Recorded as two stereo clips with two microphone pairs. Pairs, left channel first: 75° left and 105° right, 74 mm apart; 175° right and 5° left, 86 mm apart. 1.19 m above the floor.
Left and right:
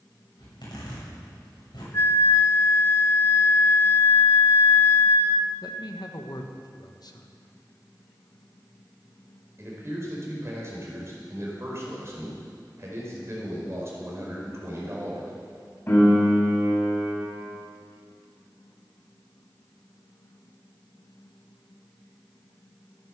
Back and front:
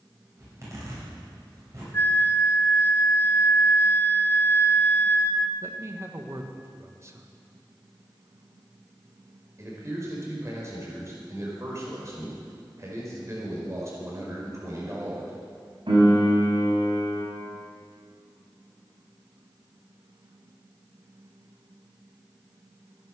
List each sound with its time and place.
0.4 s a zipper: 60° left, 6.5 m
1.9 s a flute: 125° left, 0.8 m
5.6 s a man speaking: 60° left, 1.3 m
9.6 s a man speaking: 50° right, 4.5 m
15.9 s a piano: 15° left, 6 m